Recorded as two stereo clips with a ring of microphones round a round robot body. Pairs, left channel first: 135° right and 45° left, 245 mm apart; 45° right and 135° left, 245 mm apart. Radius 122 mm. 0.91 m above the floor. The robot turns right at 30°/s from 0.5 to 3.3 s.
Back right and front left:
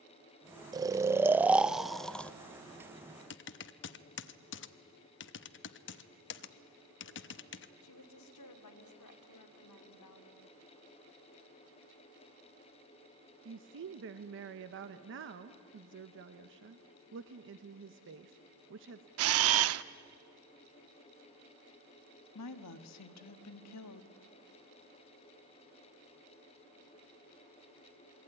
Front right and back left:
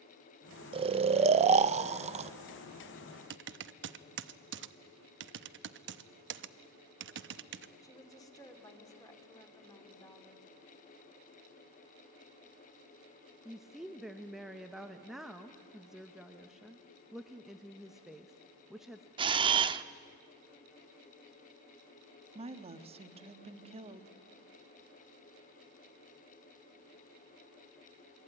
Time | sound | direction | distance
0.7 | snoring | 100° left | 0.5 m
3.3 | typing on a keyboard | straight behind | 0.8 m
7.8 | a woman speaking | 120° right | 3 m
13.4 | a woman speaking | 45° left | 1.0 m
19.2 | a camera shutter | 65° left | 0.7 m
22.4 | a woman speaking | 160° right | 1.3 m